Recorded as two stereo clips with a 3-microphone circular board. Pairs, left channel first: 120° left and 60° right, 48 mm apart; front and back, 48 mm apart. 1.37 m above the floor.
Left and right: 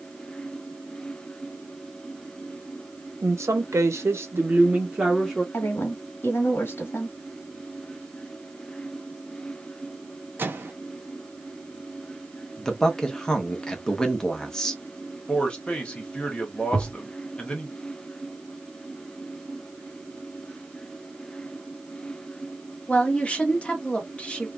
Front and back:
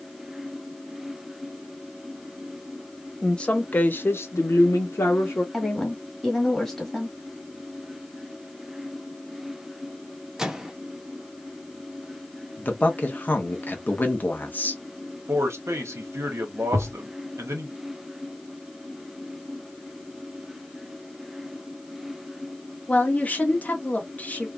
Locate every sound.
3.2 s a woman speaking: 75° right, 1.0 m; by 5.4 s 25° left, 1.1 m
5.5 s a woman speaking: 80° left, 1.6 m
10.4 s a microwave: 100° right, 0.6 m
12.6 s a man speaking: 45° left, 0.9 m
15.3 s a man speaking: 175° right, 1.1 m
16.7 s a thud: 150° left, 0.9 m
22.9 s a woman speaking: 55° left, 1.1 m